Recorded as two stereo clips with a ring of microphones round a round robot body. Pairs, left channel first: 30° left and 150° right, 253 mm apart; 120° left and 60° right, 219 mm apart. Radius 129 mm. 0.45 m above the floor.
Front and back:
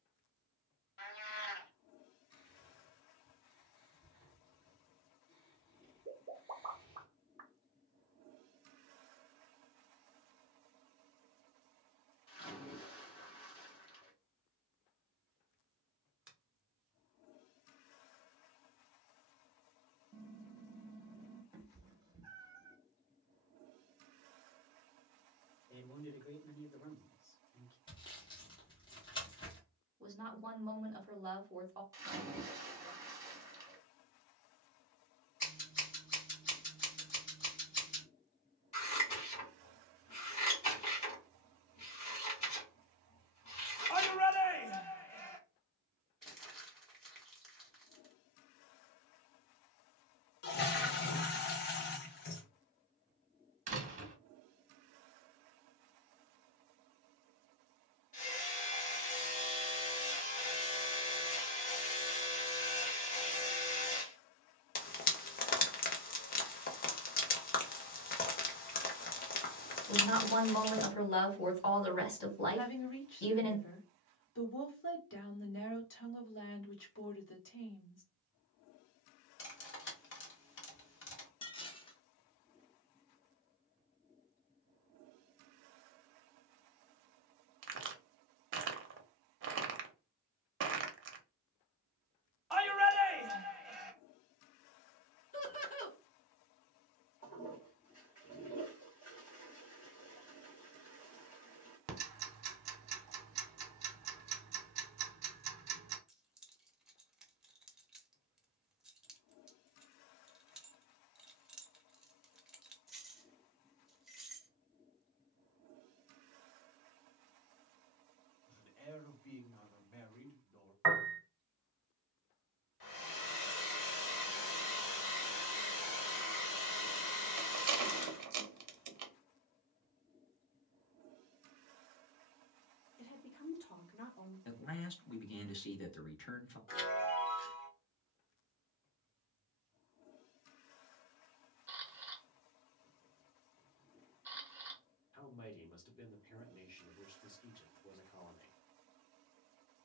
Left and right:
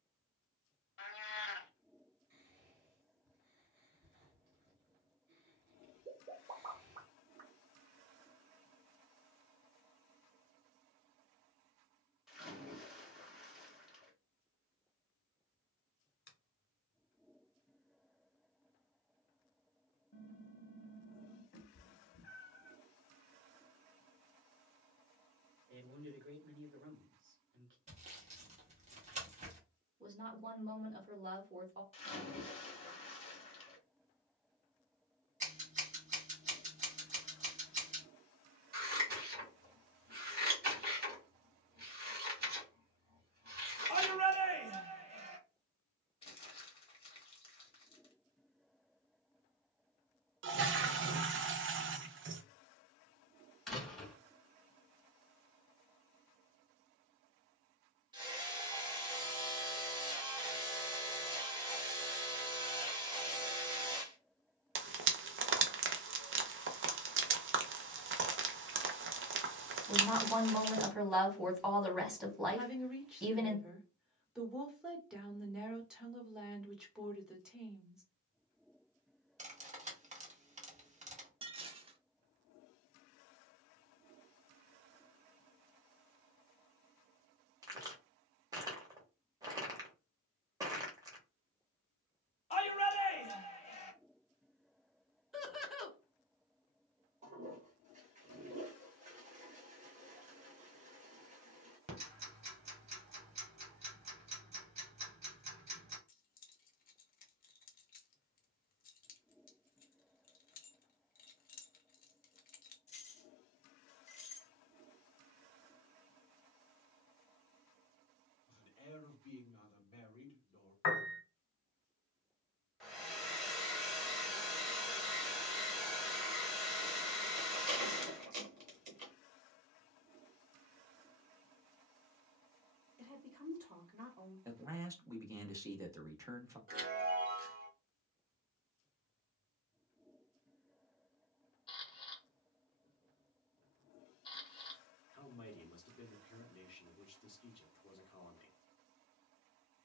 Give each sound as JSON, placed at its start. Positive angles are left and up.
{"t": 1.0, "sound": "a cat meowing", "azimuth_deg": 85, "distance_m": 0.9}
{"t": 2.3, "sound": "whispering", "azimuth_deg": -40, "distance_m": 1.9}
{"t": 6.0, "sound": "a pop", "azimuth_deg": -110, "distance_m": 1.0}
{"t": 12.3, "sound": "a splash", "azimuth_deg": 25, "distance_m": 1.2}
{"t": 16.3, "sound": "a finger snap", "azimuth_deg": 125, "distance_m": 1.2}
{"t": 20.1, "sound": "typing on a keyboard", "azimuth_deg": 145, "distance_m": 0.9}
{"t": 21.5, "sound": "a cat meowing", "azimuth_deg": 140, "distance_m": 0.6}
{"t": 25.7, "sound": "a man speaking", "azimuth_deg": -50, "distance_m": 1.2}
{"t": 27.9, "sound": "sawing", "azimuth_deg": -30, "distance_m": 1.2}
{"t": 30.0, "sound": "a woman speaking", "azimuth_deg": -95, "distance_m": 1.2}
{"t": 31.9, "sound": "a splash", "azimuth_deg": 150, "distance_m": 1.0}
{"t": 35.4, "sound": "scissors", "azimuth_deg": -15, "distance_m": 1.7}
{"t": 38.7, "sound": "scissors", "azimuth_deg": -30, "distance_m": 1.7}
{"t": 43.9, "sound": "a shout", "azimuth_deg": -45, "distance_m": 0.9}
{"t": 46.2, "sound": "crumpling", "azimuth_deg": 120, "distance_m": 1.5}
{"t": 50.4, "sound": "a toilet flushing", "azimuth_deg": -25, "distance_m": 0.5}
{"t": 53.7, "sound": "a door slam", "azimuth_deg": -155, "distance_m": 0.9}
{"t": 58.1, "sound": "hammering", "azimuth_deg": -5, "distance_m": 1.1}
{"t": 64.8, "sound": "frying", "azimuth_deg": -25, "distance_m": 0.6}
{"t": 69.9, "sound": "a woman speaking", "azimuth_deg": 30, "distance_m": 1.8}
{"t": 72.6, "sound": "a woman speaking", "azimuth_deg": 25, "distance_m": 1.4}
{"t": 79.4, "sound": "cutlery clinking", "azimuth_deg": -5, "distance_m": 1.1}
{"t": 81.4, "sound": "dishes clattering", "azimuth_deg": -20, "distance_m": 0.6}
{"t": 87.6, "sound": "a crack", "azimuth_deg": -130, "distance_m": 0.7}
{"t": 92.5, "sound": "a shout", "azimuth_deg": 125, "distance_m": 1.0}
{"t": 95.3, "sound": "laughter", "azimuth_deg": 25, "distance_m": 1.1}
{"t": 97.2, "sound": "a toilet flushing", "azimuth_deg": -20, "distance_m": 1.2}
{"t": 101.9, "sound": "ticking", "azimuth_deg": -125, "distance_m": 0.9}
{"t": 106.1, "sound": "keys jangling", "azimuth_deg": 125, "distance_m": 0.7}
{"t": 112.9, "sound": "keys jangling", "azimuth_deg": 125, "distance_m": 0.6}
{"t": 118.5, "sound": "a man speaking", "azimuth_deg": 110, "distance_m": 1.2}
{"t": 120.8, "sound": "a piano", "azimuth_deg": 120, "distance_m": 0.8}
{"t": 122.8, "sound": "a hair dryer", "azimuth_deg": 30, "distance_m": 1.3}
{"t": 127.4, "sound": "a rattle", "azimuth_deg": -120, "distance_m": 0.7}
{"t": 133.0, "sound": "a woman speaking", "azimuth_deg": -25, "distance_m": 1.4}
{"t": 134.4, "sound": "a man speaking", "azimuth_deg": 10, "distance_m": 0.9}
{"t": 136.7, "sound": "a chime", "azimuth_deg": -20, "distance_m": 1.5}
{"t": 141.7, "sound": "a camera shutter", "azimuth_deg": 140, "distance_m": 0.6}
{"t": 145.1, "sound": "a man speaking", "azimuth_deg": 85, "distance_m": 0.8}